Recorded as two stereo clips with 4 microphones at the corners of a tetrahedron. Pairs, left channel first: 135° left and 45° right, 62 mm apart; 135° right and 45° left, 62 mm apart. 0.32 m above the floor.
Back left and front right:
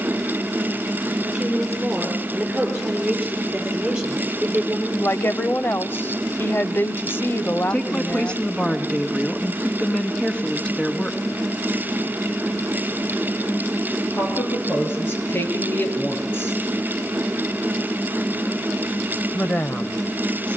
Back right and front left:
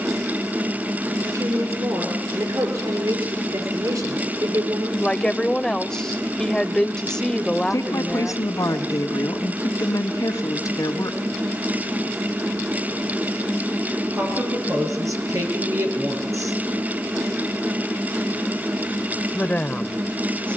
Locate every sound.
1.3 s a woman speaking: 30° left, 6.5 m
5.0 s a woman speaking: 150° left, 1.0 m
7.7 s a woman speaking: 155° right, 2.5 m
14.1 s a woman speaking: 80° left, 6 m
19.3 s a woman speaking: 175° left, 1.1 m